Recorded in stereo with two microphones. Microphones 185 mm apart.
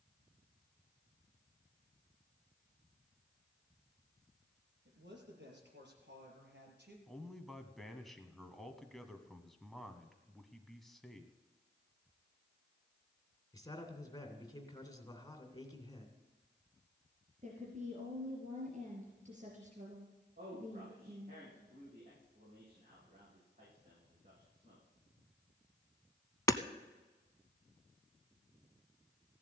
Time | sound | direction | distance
4.8 | a man speaking | 75° right (ahead or behind) | 5.5 m
7.1 | a man speaking | centre (ahead or behind) | 1.2 m
13.5 | a man speaking | 20° left (ahead or behind) | 2 m
17.4 | a woman speaking | 40° right (ahead or behind) | 3.5 m
20.4 | a man speaking | 55° right (ahead or behind) | 8.5 m
26.5 | hammering | 20° left (ahead or behind) | 0.6 m